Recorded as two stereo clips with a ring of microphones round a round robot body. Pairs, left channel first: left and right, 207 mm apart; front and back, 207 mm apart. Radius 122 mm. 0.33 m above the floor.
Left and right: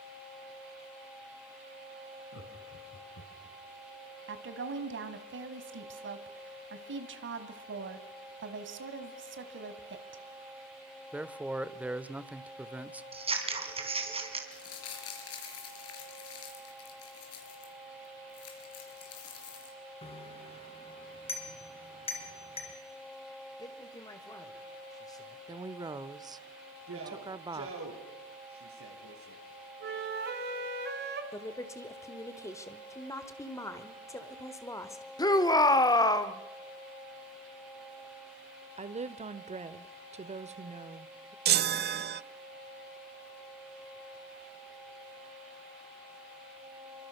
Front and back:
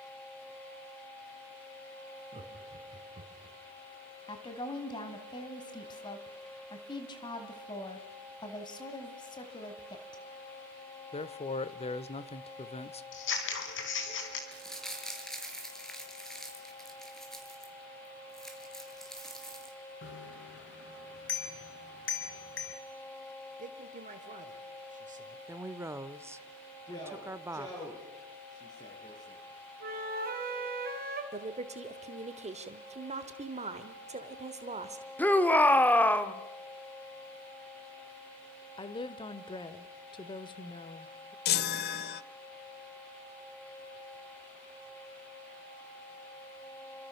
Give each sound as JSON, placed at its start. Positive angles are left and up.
{"t": 2.3, "sound": "laughter", "azimuth_deg": 125, "distance_m": 3.5}
{"t": 4.3, "sound": "a woman speaking", "azimuth_deg": -70, "distance_m": 2.5}
{"t": 11.1, "sound": "a man speaking", "azimuth_deg": -15, "distance_m": 1.1}
{"t": 13.1, "sound": "scissors", "azimuth_deg": -30, "distance_m": 4.0}
{"t": 14.5, "sound": "crumpling", "azimuth_deg": 90, "distance_m": 5.0}
{"t": 20.0, "sound": "a bicycle bell", "azimuth_deg": 25, "distance_m": 3.5}
{"t": 23.6, "sound": "a man speaking", "azimuth_deg": 155, "distance_m": 1.9}
{"t": 25.5, "sound": "a woman speaking", "azimuth_deg": -120, "distance_m": 0.9}
{"t": 26.9, "sound": "a man speaking", "azimuth_deg": -75, "distance_m": 7.5}
{"t": 29.8, "sound": "a flute", "azimuth_deg": -130, "distance_m": 2.0}
{"t": 31.3, "sound": "a woman speaking", "azimuth_deg": 155, "distance_m": 1.5}
{"t": 35.2, "sound": "a shout", "azimuth_deg": 65, "distance_m": 1.5}
{"t": 38.8, "sound": "a woman speaking", "azimuth_deg": -55, "distance_m": 1.0}
{"t": 41.5, "sound": "a chime", "azimuth_deg": -45, "distance_m": 0.6}